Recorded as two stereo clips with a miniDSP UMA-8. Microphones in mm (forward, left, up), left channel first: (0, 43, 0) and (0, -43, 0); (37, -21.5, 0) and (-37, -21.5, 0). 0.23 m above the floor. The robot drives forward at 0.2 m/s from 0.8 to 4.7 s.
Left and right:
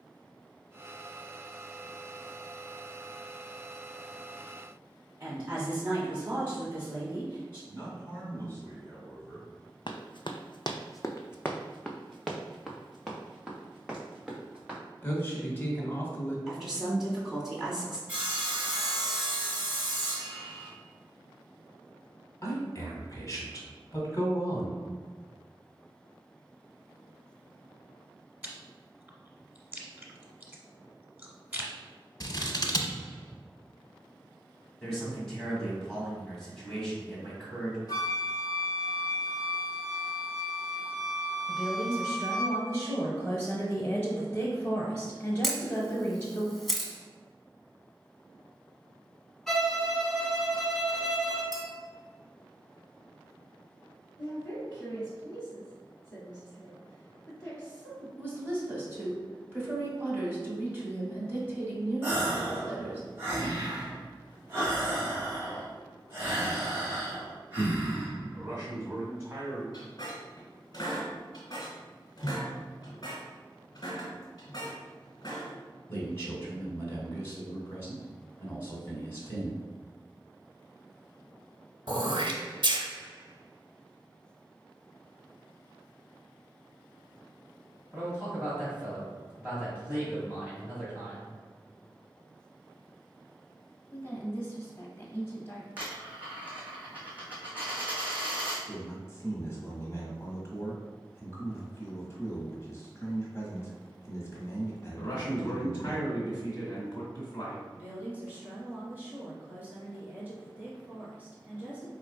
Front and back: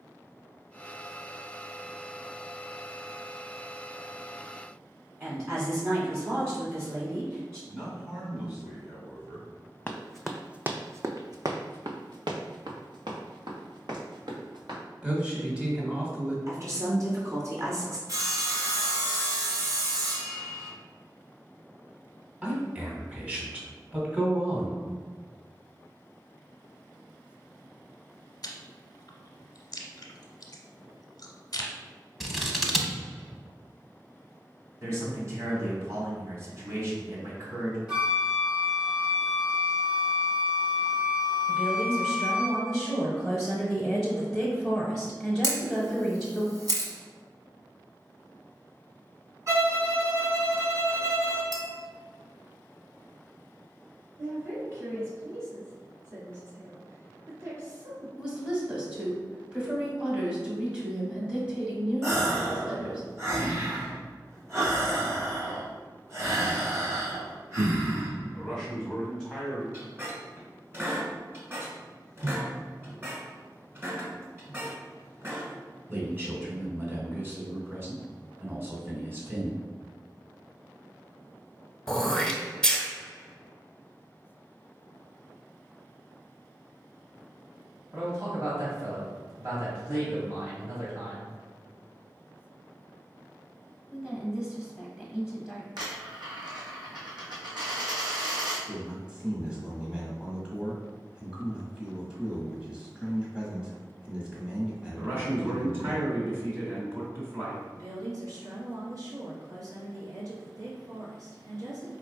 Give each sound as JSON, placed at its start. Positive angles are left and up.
{"t": 5.2, "sound": "a woman speaking", "azimuth_deg": -140, "distance_m": 1.6}
{"t": 7.7, "sound": "a man speaking", "azimuth_deg": -125, "distance_m": 1.9}
{"t": 9.9, "sound": "running footsteps", "azimuth_deg": 75, "distance_m": 0.6}
{"t": 15.0, "sound": "a man speaking", "azimuth_deg": 125, "distance_m": 1.1}
{"t": 16.5, "sound": "a woman speaking", "azimuth_deg": -170, "distance_m": 1.8}
{"t": 18.1, "sound": "sawing", "azimuth_deg": -160, "distance_m": 1.9}
{"t": 22.4, "sound": "a man speaking", "azimuth_deg": 120, "distance_m": 1.5}
{"t": 28.4, "sound": "chewing", "azimuth_deg": -20, "distance_m": 0.8}
{"t": 32.2, "sound": "scissors", "azimuth_deg": 95, "distance_m": 0.7}
{"t": 34.8, "sound": "a man speaking", "azimuth_deg": 170, "distance_m": 2.0}
{"t": 37.9, "sound": "a flute", "azimuth_deg": 115, "distance_m": 1.8}
{"t": 41.5, "sound": "a woman speaking", "azimuth_deg": 90, "distance_m": 0.9}
{"t": 45.4, "sound": "a camera shutter", "azimuth_deg": 180, "distance_m": 0.8}
{"t": 49.5, "sound": "a violin", "azimuth_deg": 175, "distance_m": 1.6}
{"t": 51.5, "sound": "a bell", "azimuth_deg": -45, "distance_m": 0.7}
{"t": 54.2, "sound": "a woman speaking", "azimuth_deg": 160, "distance_m": 1.5}
{"t": 58.2, "sound": "a woman speaking", "azimuth_deg": -120, "distance_m": 1.6}
{"t": 62.0, "sound": "a gasp", "azimuth_deg": -145, "distance_m": 1.8}
{"t": 68.3, "sound": "a man speaking", "azimuth_deg": -85, "distance_m": 1.5}
{"t": 69.7, "sound": "a squeak", "azimuth_deg": 125, "distance_m": 1.4}
{"t": 75.9, "sound": "a man speaking", "azimuth_deg": 140, "distance_m": 1.6}
{"t": 81.9, "sound": "throat clearing", "azimuth_deg": -80, "distance_m": 0.7}
{"t": 87.9, "sound": "a man speaking", "azimuth_deg": -155, "distance_m": 1.9}
{"t": 93.9, "sound": "a woman speaking", "azimuth_deg": 115, "distance_m": 1.3}
{"t": 95.8, "sound": "a dropped coin", "azimuth_deg": -160, "distance_m": 1.5}
{"t": 98.7, "sound": "a man speaking", "azimuth_deg": 115, "distance_m": 1.4}
{"t": 105.0, "sound": "a man speaking", "azimuth_deg": 140, "distance_m": 1.4}
{"t": 107.7, "sound": "a woman speaking", "azimuth_deg": -155, "distance_m": 2.0}